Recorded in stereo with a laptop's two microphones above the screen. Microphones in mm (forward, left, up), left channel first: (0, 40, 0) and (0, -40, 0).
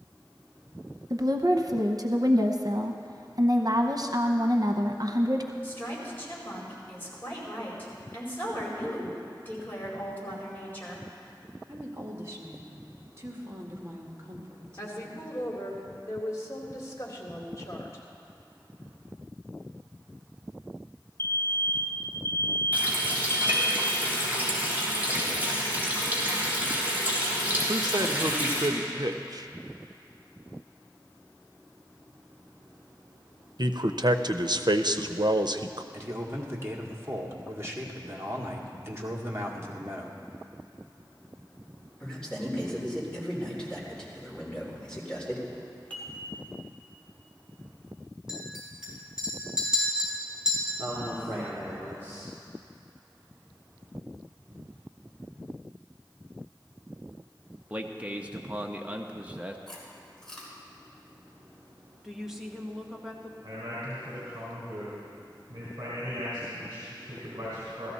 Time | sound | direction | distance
1.1 | a woman speaking | 50° right (ahead or behind) | 0.8 m
5.6 | a woman speaking | 25° left (ahead or behind) | 4.5 m
11.7 | a woman speaking | 35° right (ahead or behind) | 2 m
14.8 | a woman speaking | 40° left (ahead or behind) | 3 m
21.2 | an alarm | 45° right (ahead or behind) | 3 m
22.7 | a running tap | 20° right (ahead or behind) | 3.5 m
27.7 | a man speaking | 50° right (ahead or behind) | 0.9 m
33.6 | a man speaking | 60° right (ahead or behind) | 0.6 m
35.9 | a man speaking | 30° right (ahead or behind) | 2 m
42.0 | a man speaking | 10° left (ahead or behind) | 4 m
45.9 | dishes clattering | 15° left (ahead or behind) | 3.5 m
48.3 | a clink | 10° right (ahead or behind) | 5.5 m
50.8 | a man speaking | 25° right (ahead or behind) | 3.5 m
57.7 | a man speaking | 15° right (ahead or behind) | 1.0 m
59.7 | chewing | 5° left (ahead or behind) | 4 m
62.0 | a woman speaking | 5° right (ahead or behind) | 1.6 m
63.4 | a man speaking | 50° right (ahead or behind) | 4.5 m